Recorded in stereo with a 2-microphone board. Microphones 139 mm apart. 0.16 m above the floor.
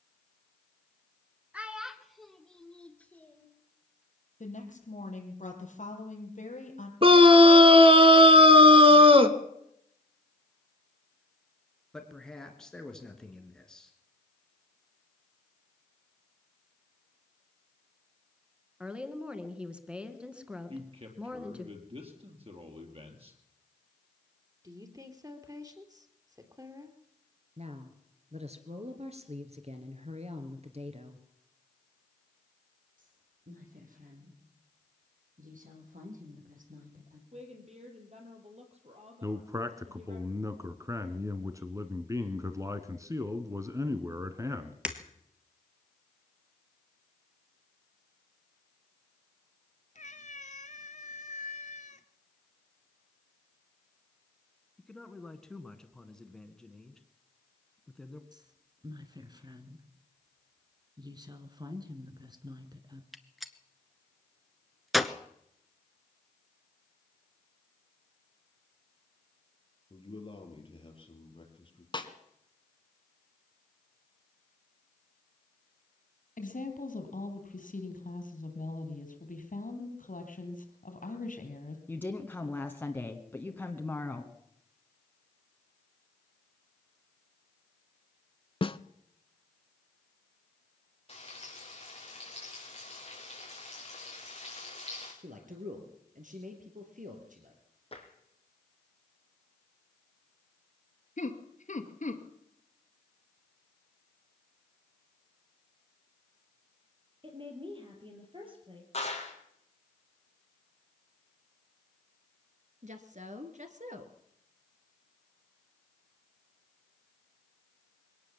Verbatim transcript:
I actually need to. The next morning brought the following very un- But perhaps there was nothing in this. Early in the morning, he was bathed and scrubbed. You kept more her than two. At a distance at all events. Do you think so, Patience? Said Clara. Now, let us roll up our sleeves again and hurry on with the dado. My fair friend, you shall find him the best knight that ever. Wig and beard and venerable looks were all gone. No practicable nook or cranny in which a living being could lie concealed was anywhere at hand. He could not rely too much upon his advantage in age. Within the... My fair friend, ye shall find him the best knight that ever... Would you allow me to have some breakfast with you? Examples of all the preceding classes of melodies will be found in the collections of Irish airs. You didn't come last Sunday, but you come tomorrow. She liked to rule, and she made people feel that she liked. It made me happy in the first place. Just so, just so.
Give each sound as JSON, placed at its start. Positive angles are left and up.
{"t": 1.5, "sound": "a child speaking", "side_deg": -10, "distance_m": 1.6}
{"t": 4.4, "sound": "a woman speaking", "side_deg": 60, "distance_m": 4.0}
{"t": 7.0, "sound": "a scream", "side_deg": -40, "distance_m": 1.5}
{"t": 11.9, "sound": "a man speaking", "side_deg": 5, "distance_m": 2.0}
{"t": 18.8, "sound": "a woman speaking", "side_deg": -5, "distance_m": 1.9}
{"t": 20.7, "sound": "a man speaking", "side_deg": -40, "distance_m": 3.5}
{"t": 24.6, "sound": "a woman speaking", "side_deg": -25, "distance_m": 3.0}
{"t": 27.6, "sound": "a woman speaking", "side_deg": -50, "distance_m": 2.5}
{"t": 33.0, "sound": "a woman speaking", "side_deg": -70, "distance_m": 5.5}
{"t": 37.3, "sound": "a woman speaking", "side_deg": -50, "distance_m": 4.5}
{"t": 39.2, "sound": "a man speaking", "side_deg": -25, "distance_m": 1.3}
{"t": 44.9, "sound": "breaking glass", "side_deg": -10, "distance_m": 1.9}
{"t": 50.0, "sound": "a cat meowing", "side_deg": 60, "distance_m": 1.2}
{"t": 54.8, "sound": "a man speaking", "side_deg": 5, "distance_m": 1.7}
{"t": 58.3, "sound": "a woman speaking", "side_deg": -30, "distance_m": 2.0}
{"t": 63.1, "sound": "a gunshot", "side_deg": 0, "distance_m": 1.0}
{"t": 69.9, "sound": "a man speaking", "side_deg": 35, "distance_m": 4.0}
{"t": 71.9, "sound": "a snare drum", "side_deg": 35, "distance_m": 1.8}
{"t": 76.4, "sound": "a woman speaking", "side_deg": 70, "distance_m": 3.5}
{"t": 81.9, "sound": "a woman speaking", "side_deg": 15, "distance_m": 1.4}
{"t": 88.6, "sound": "a snare drum", "side_deg": 40, "distance_m": 0.6}
{"t": 91.1, "sound": "frying", "side_deg": 45, "distance_m": 5.0}
{"t": 95.2, "sound": "a man speaking", "side_deg": -65, "distance_m": 3.0}
{"t": 97.9, "sound": "tapping", "side_deg": 40, "distance_m": 3.0}
{"t": 101.2, "sound": "laughter", "side_deg": 65, "distance_m": 2.5}
{"t": 107.2, "sound": "a woman speaking", "side_deg": -40, "distance_m": 4.5}
{"t": 108.9, "sound": "a clap", "side_deg": 50, "distance_m": 4.0}
{"t": 112.8, "sound": "a woman speaking", "side_deg": -60, "distance_m": 2.0}